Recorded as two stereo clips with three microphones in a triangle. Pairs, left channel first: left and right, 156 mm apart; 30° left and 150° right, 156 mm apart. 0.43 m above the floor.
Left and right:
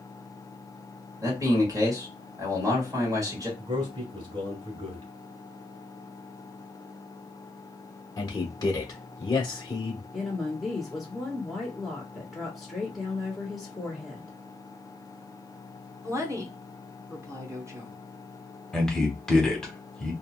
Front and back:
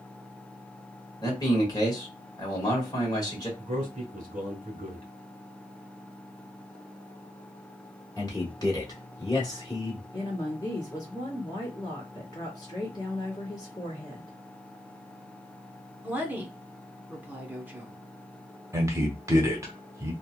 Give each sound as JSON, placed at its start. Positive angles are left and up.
{"t": 1.2, "sound": "a man speaking", "azimuth_deg": -30, "distance_m": 1.5}
{"t": 3.6, "sound": "a man speaking", "azimuth_deg": -135, "distance_m": 1.6}
{"t": 8.2, "sound": "a man speaking", "azimuth_deg": 60, "distance_m": 1.0}
{"t": 10.1, "sound": "a woman speaking", "azimuth_deg": 0, "distance_m": 1.4}
{"t": 16.0, "sound": "a woman speaking", "azimuth_deg": -100, "distance_m": 0.9}
{"t": 18.7, "sound": "a man speaking", "azimuth_deg": 170, "distance_m": 0.9}